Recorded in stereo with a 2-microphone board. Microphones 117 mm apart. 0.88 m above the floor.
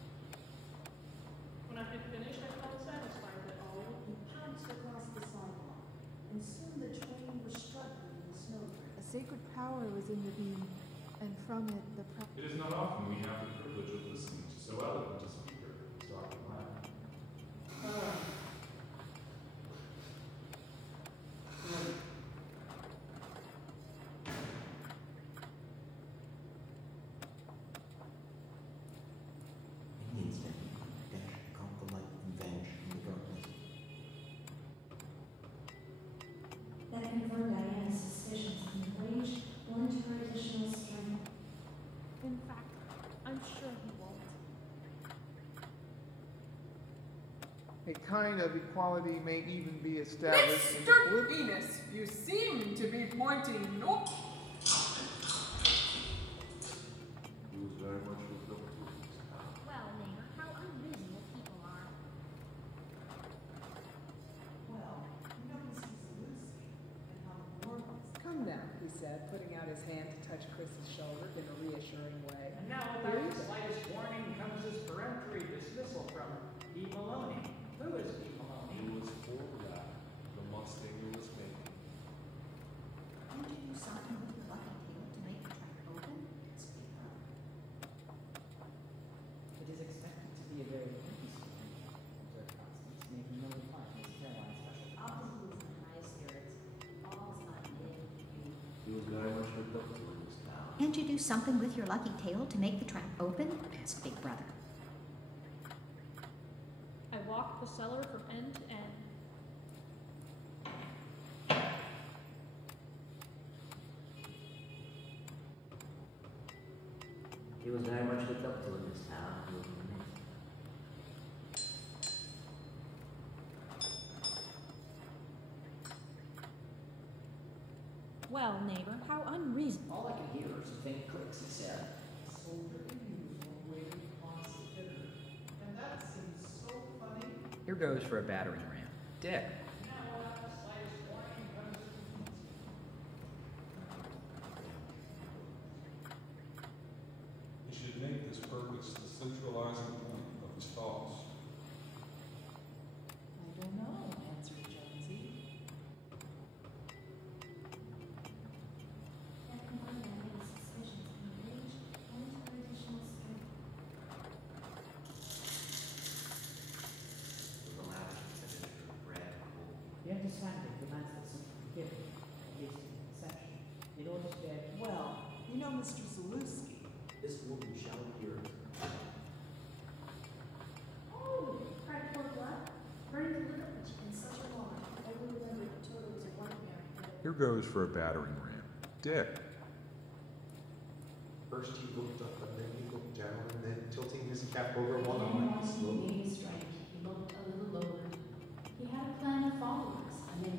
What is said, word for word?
When I had finished, I felt satisfied that all he pounced across the sidewalk, and soon the train was struggling in the snowdrift. A sacred power was in the beam, and from it the pro- It is not often we have the privilege of listening to so eloquent a speaker as Doctor Lamb. Uh. That confirmed Diana's suspicions and Rage lent her additional strength. In fact, I'm sure he won't. A kind of equality may even be established Mister in the Venus, you seem to be pointing north. He was very much fulfilled. Well, neighbor, how unreasonable people are. Well, you know he's Lucy. Come now, he said, putting out his hand to touch Chris's shoulder in a reassuring way. And now, without the slightest warning, comes his peremptory dismissal from E. Maloney. Who is E. Maloney? He was for that, the Mustang he was making. Didn't you do something with the lucky deal to make the track open? Speak up. It is expected to be a very happy story, observed Constance, making no reply to his Caroline special. Opposite was in high spirits. He was very much hooked up to this town. Can't you do something with your lucky tail to make the trap open? Asked Big Brother. I walked the cellar from end to end. He was very much hooked up to this town. He was amazing. Well, neighbor, how unreasonable. All I can hear is a faint clicks, he said. So very usual waiting across the dinner. And that seems so funny. Here goes for a battering ram. Dick. Now, without the slightest warning, comes He should make this purpose the centralizing point of his thoughts. I don't know, answered Jonesy. The understanding demands that something be given, at least in conception, in order to get, well, you know, Mister Zalewski. This woman shall hear it. Oh, cried poor Blood. Burning to look at which in such a moment, I will remember the total was a one here. Here goes for a battering ram. Dick. First he looked up, and then he looked down, and then tilting his cap over one eye, he slowly. He looked a little lower. He had a plan of followers, and then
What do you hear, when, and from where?
1.7 s a woman speaking: 5° right (ahead or behind), 2.5 m
4.0 s a woman speaking: 50° right (ahead or behind), 4 m
9.0 s a woman speaking: 30° right (ahead or behind), 0.5 m
12.4 s a man speaking: 55° right (ahead or behind), 4.5 m
17.7 s a cough: 50° right (ahead or behind), 3 m
24.2 s an explosion: 10° left (ahead or behind), 1.5 m
30.0 s a man speaking: 30° right (ahead or behind), 2.5 m
36.9 s a woman speaking: 75° right (ahead or behind), 4 m
42.2 s a woman speaking: 15° left (ahead or behind), 0.9 m
47.9 s a man speaking: 35° left (ahead or behind), 0.6 m
50.3 s a shout: 30° right (ahead or behind), 1.1 m
54.1 s chewing: 85° left, 3.5 m
57.5 s a man speaking: 45° right (ahead or behind), 1.8 m
59.6 s a woman speaking: 10° right (ahead or behind), 1.0 m
64.6 s a woman speaking: 5° right (ahead or behind), 4.5 m
68.2 s a woman speaking: 45° left (ahead or behind), 1.1 m
72.5 s a man speaking: 15° left (ahead or behind), 2.5 m
78.8 s a man speaking: 60° left (ahead or behind), 1.9 m
83.3 s a woman speaking: 45° right (ahead or behind), 2.5 m
89.6 s a man speaking: 65° right (ahead or behind), 1.0 m
95.0 s a woman speaking: 5° left (ahead or behind), 6 m
98.8 s a man speaking: 65° left (ahead or behind), 2.5 m
100.8 s a woman speaking: 5° right (ahead or behind), 0.9 m
107.1 s a woman speaking: 65° left (ahead or behind), 0.9 m
110.7 s a microwave: 60° left (ahead or behind), 1.0 m
117.6 s a man speaking: 5° left (ahead or behind), 2 m
121.6 s tapping: 45° left (ahead or behind), 1.4 m
128.3 s a woman speaking: 55° right (ahead or behind), 0.6 m
129.9 s a man speaking: 75° right (ahead or behind), 1.4 m
132.2 s a woman speaking: 65° right (ahead or behind), 4.5 m
137.7 s a man speaking: 10° right (ahead or behind), 0.8 m
139.7 s a man speaking: 80° right, 4.5 m
142.0 s a man speaking: 75° left (ahead or behind), 2.5 m
147.7 s a man speaking: 55° left (ahead or behind), 4 m
153.4 s a woman speaking: 55° left (ahead or behind), 1.8 m
159.5 s a woman speaking: 30° left (ahead or behind), 3 m
165.1 s crumpling: 70° right (ahead or behind), 1.4 m
167.7 s a man speaking: 30° right (ahead or behind), 5.5 m
170.0 s a man speaking: 30° right (ahead or behind), 1.6 m
174.7 s a woman speaking: 55° left (ahead or behind), 1.5 m
177.2 s a man speaking: 50° right (ahead or behind), 3 m
178.7 s a microwave: 15° right (ahead or behind), 1.8 m
181.1 s a woman speaking: 35° left (ahead or behind), 5.5 m
184.0 s a woman speaking: 55° left (ahead or behind), 5.5 m
187.2 s a man speaking: 30° left (ahead or behind), 0.5 m
191.5 s a man speaking: 40° right (ahead or behind), 2.5 m
195.0 s a woman speaking: 40° right (ahead or behind), 3.5 m